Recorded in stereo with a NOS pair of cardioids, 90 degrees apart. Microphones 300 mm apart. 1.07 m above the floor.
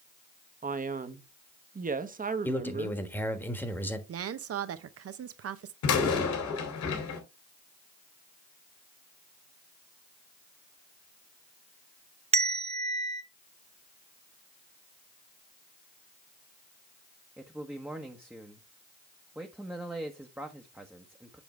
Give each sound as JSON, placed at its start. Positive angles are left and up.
{"t": 0.6, "sound": "a man speaking", "azimuth_deg": -30, "distance_m": 1.1}
{"t": 2.5, "sound": "a man speaking", "azimuth_deg": 5, "distance_m": 1.4}
{"t": 4.1, "sound": "a woman speaking", "azimuth_deg": -50, "distance_m": 0.9}
{"t": 5.8, "sound": "a door slam", "azimuth_deg": 70, "distance_m": 2.5}
{"t": 12.3, "sound": "a bell", "azimuth_deg": -20, "distance_m": 1.0}
{"t": 17.4, "sound": "a man speaking", "azimuth_deg": -5, "distance_m": 1.1}